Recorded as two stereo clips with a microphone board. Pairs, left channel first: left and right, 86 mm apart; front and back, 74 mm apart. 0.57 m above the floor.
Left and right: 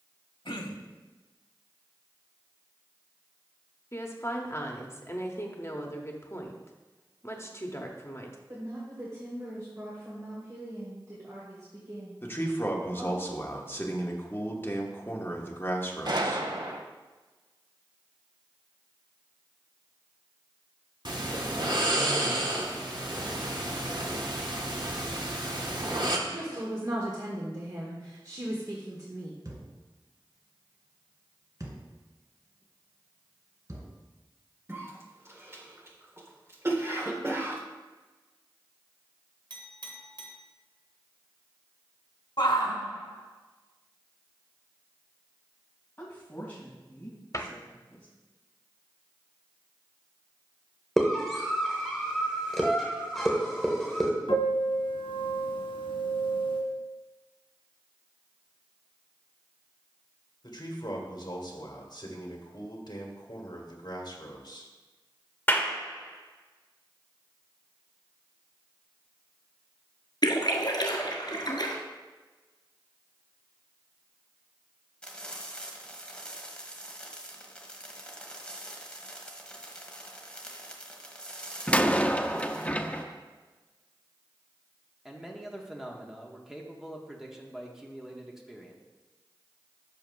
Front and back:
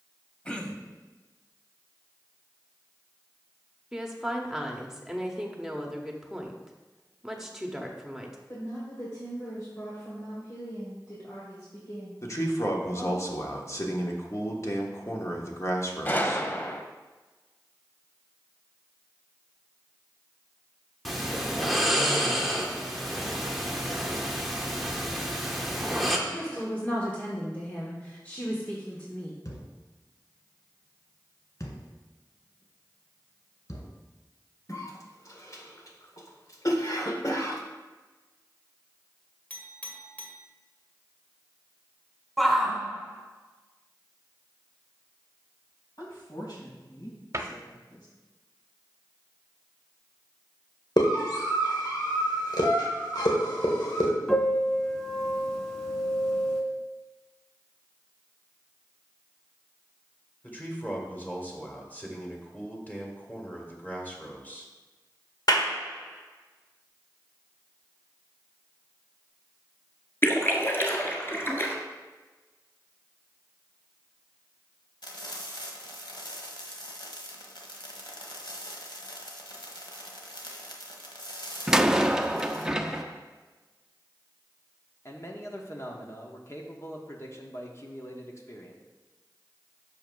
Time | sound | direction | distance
0.5 | throat clearing | 75° left | 0.8 m
3.9 | a woman speaking | 100° left | 1.1 m
8.5 | a woman speaking | 40° right | 2 m
12.2 | a man speaking | 35° left | 1.3 m
16.1 | a gunshot | 60° right | 0.8 m
21.1 | snoring | 90° right | 1.2 m
26.3 | a woman speaking | 65° right | 1.4 m
29.4 | a thud | 40° right | 1.4 m
34.7 | a cough | 35° right | 1.6 m
39.5 | a clink | 70° right | 1.6 m
42.4 | a shout | 90° left | 1.5 m
46.0 | a woman speaking | 20° left | 3.5 m
47.3 | a cupboard door | 135° left | 0.8 m
51.0 | a scream | 5° left | 1.6 m
54.3 | a piano | 80° left | 2 m
60.4 | a man speaking | 65° left | 1.9 m
65.5 | a clap | 20° left | 1.2 m
70.2 | a splash | 60° left | 1.3 m
75.0 | frying | 10° left | 1.3 m
81.7 | a door slam | 120° left | 0.5 m
85.0 | a man speaking | 10° right | 1.1 m